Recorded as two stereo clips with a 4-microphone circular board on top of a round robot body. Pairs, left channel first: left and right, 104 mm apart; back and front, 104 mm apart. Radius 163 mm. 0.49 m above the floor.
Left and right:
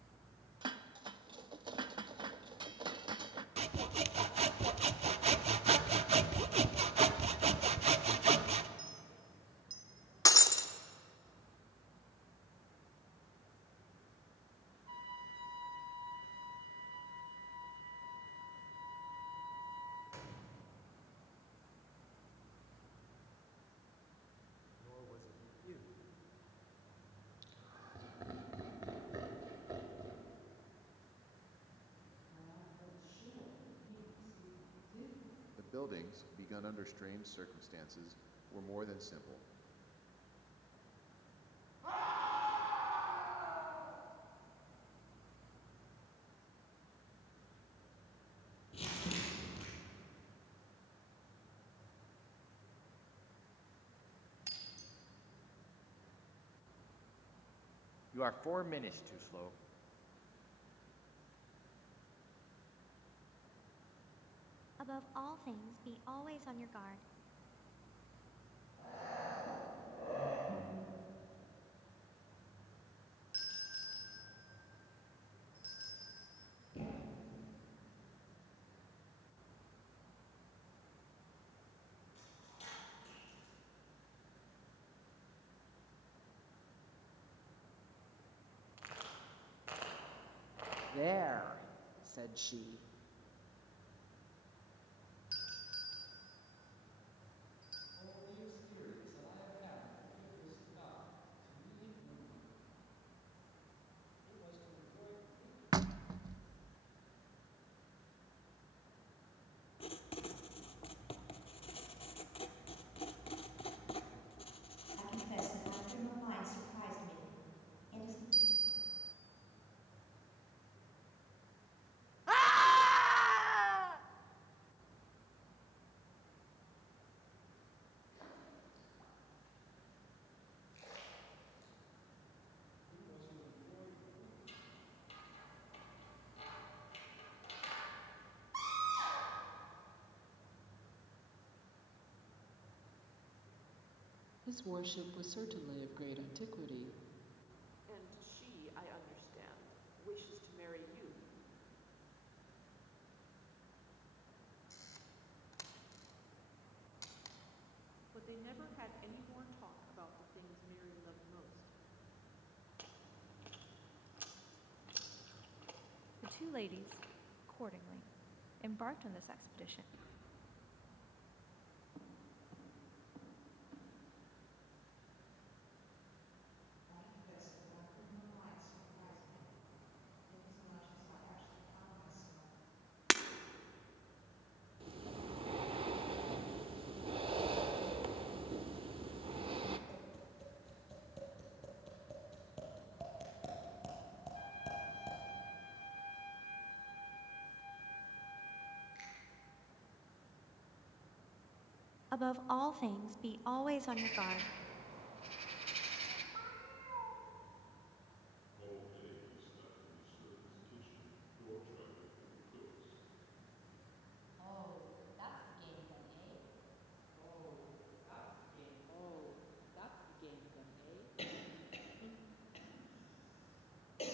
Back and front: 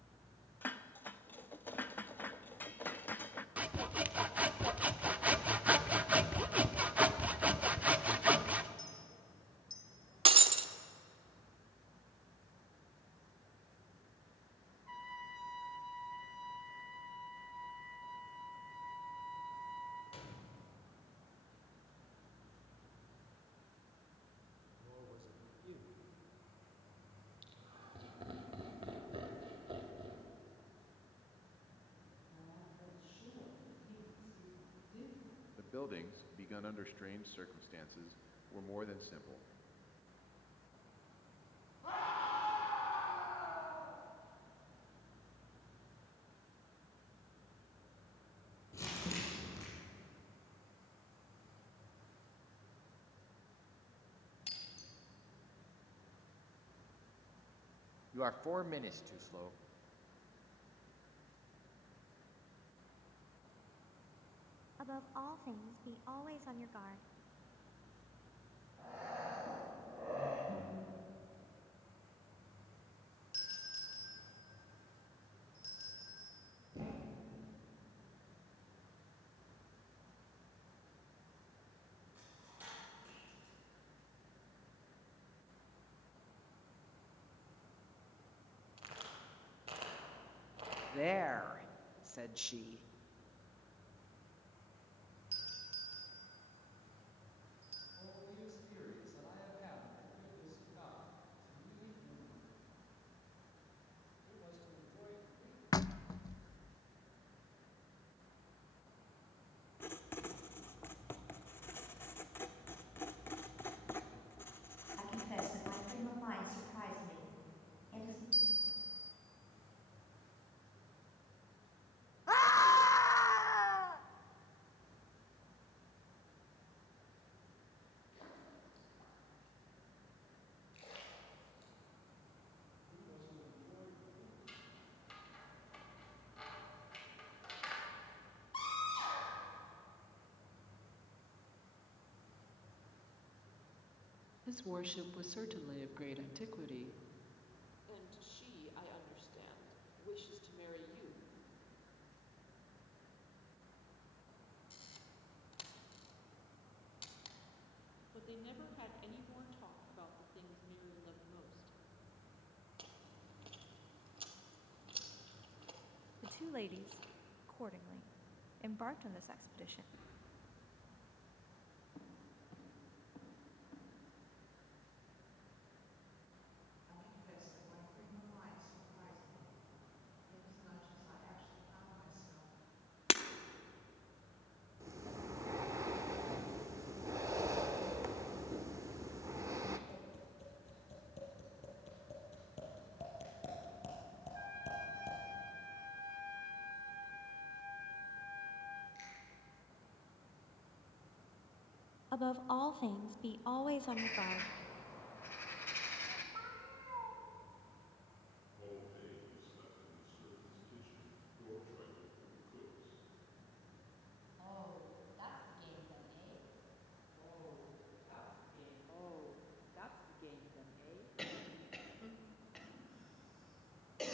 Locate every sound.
0.6 s dishes clattering: 115° right, 0.7 m
3.6 s sawing: 75° right, 0.7 m
8.8 s a clink: 130° right, 2.5 m
10.2 s breaking glass: 30° left, 0.7 m
14.9 s a trumpet: 85° right, 2 m
20.1 s a gunshot: 155° right, 1.8 m
24.8 s a man speaking: 25° left, 2 m
27.4 s laughter: 35° right, 2.5 m
32.3 s a woman speaking: 150° left, 8 m
35.6 s a man speaking: 115° right, 1.1 m
41.8 s a scream: 150° right, 4.5 m
48.7 s crumpling: 115° left, 5 m
54.5 s breaking glass: 155° right, 2.5 m
58.1 s a man speaking: 40° left, 0.9 m
64.8 s a woman speaking: 15° right, 0.9 m
68.8 s breathing: 70° left, 7.5 m
70.5 s a guitar: 45° left, 9.5 m
73.3 s a doorbell: 165° right, 8 m
76.7 s a thud: 55° left, 4 m
82.2 s a dropped coin: 75° left, 8 m
88.8 s a crack: 20° right, 4 m
90.9 s a woman speaking: 85° right, 1.0 m
95.3 s a doorbell: 15° right, 4.5 m
98.0 s a man speaking: 120° left, 6 m
104.2 s a man speaking: 120° left, 4.5 m
105.7 s knocking: 135° right, 0.5 m
109.8 s writing: 110° left, 1.2 m
115.0 s a woman speaking: 105° left, 5.5 m
118.3 s a bell: 75° right, 1.0 m
122.3 s a scream: 175° right, 0.7 m
128.1 s a splash: 150° left, 5.5 m
132.9 s a man speaking: 45° left, 10 m
134.5 s scissors: 95° left, 4 m
138.5 s a scream: 145° right, 6.5 m
144.5 s a woman speaking: 75° right, 1.6 m
147.9 s a woman speaking: 155° right, 2 m
154.7 s a camera shutter: 150° left, 2.0 m
158.1 s a woman speaking: 155° right, 1.5 m
162.8 s chewing: 20° right, 1.8 m
166.2 s a woman speaking: 40° right, 0.9 m
169.9 s an explosion: 140° right, 5.5 m
171.9 s footsteps: 145° right, 5 m; by 173.9 s 140° right, 6.5 m
176.9 s a woman speaking: 80° left, 9.5 m
183.1 s breaking glass: straight behind, 1.0 m
184.8 s breathing: 60° right, 1.2 m
189.9 s tapping: 175° left, 5 m
194.3 s a trumpet: 65° left, 3 m
198.9 s a finger snap: 170° right, 9 m
202.1 s a woman speaking: 175° right, 0.9 m
203.8 s a bird: 110° right, 1.8 m
206.3 s a cat meowing: 50° right, 3 m
208.6 s a man speaking: 115° left, 8 m
214.4 s a woman speaking: 45° right, 4.5 m
217.1 s a woman speaking: 170° left, 7.5 m
218.9 s a woman speaking: 115° left, 1.6 m
221.2 s a cough: 95° left, 3 m